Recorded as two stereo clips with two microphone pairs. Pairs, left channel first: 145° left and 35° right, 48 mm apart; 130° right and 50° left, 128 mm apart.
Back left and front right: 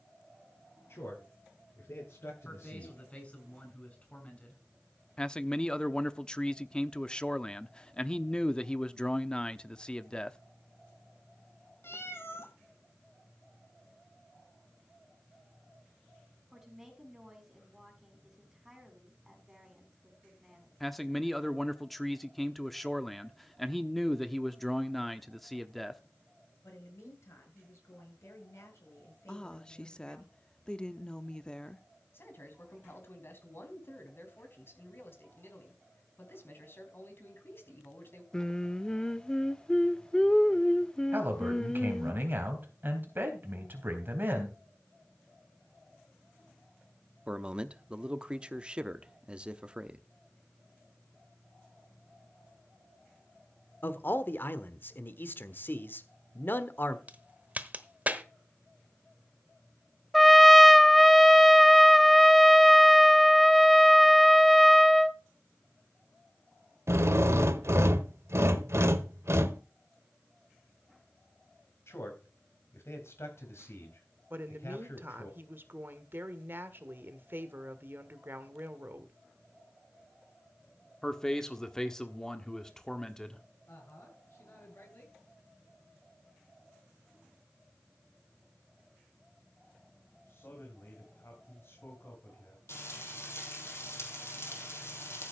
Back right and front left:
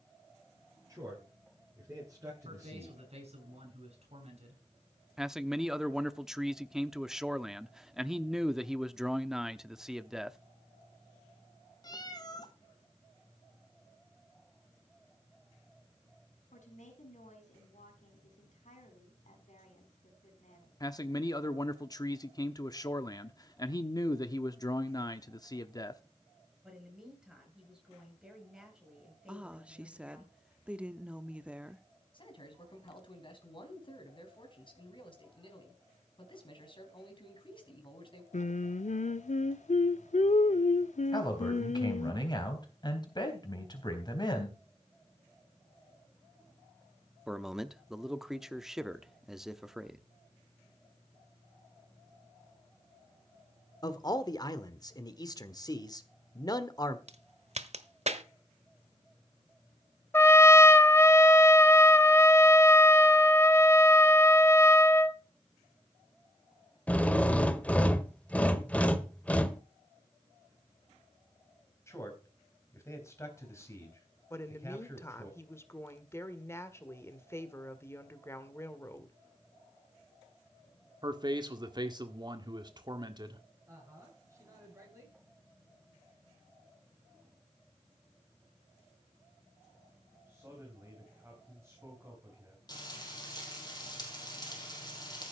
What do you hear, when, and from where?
0.9 s a man speaking: 115° left, 8.5 m; by 3.0 s 120° left, 7 m
2.5 s a man speaking: 85° left, 6.5 m
5.2 s a man speaking: 130° left, 0.6 m
11.8 s a cat meowing: 175° left, 1.5 m
16.5 s a woman speaking: 115° right, 5 m
20.8 s a man speaking: 130° right, 0.7 m
26.6 s a woman speaking: 135° left, 9 m
29.3 s a woman speaking: 115° left, 0.7 m
32.1 s a man speaking: straight behind, 3.5 m
38.3 s singing: 140° right, 0.5 m
41.1 s a man speaking: 75° right, 3.5 m
47.3 s a man speaking: 30° right, 0.7 m
53.8 s a man speaking: 175° left, 1.2 m
57.1 s a crack: 20° left, 1.1 m
60.1 s a trumpet: 130° right, 0.6 m
66.9 s a drill: 50° right, 1.0 m
71.9 s a man speaking: 165° left, 4 m
74.3 s a woman speaking: 65° right, 1.5 m
81.0 s a man speaking: 75° left, 1.5 m
83.7 s a woman speaking: 115° left, 9 m
90.3 s a man speaking: 120° left, 3.5 m
92.7 s frying: 170° left, 4 m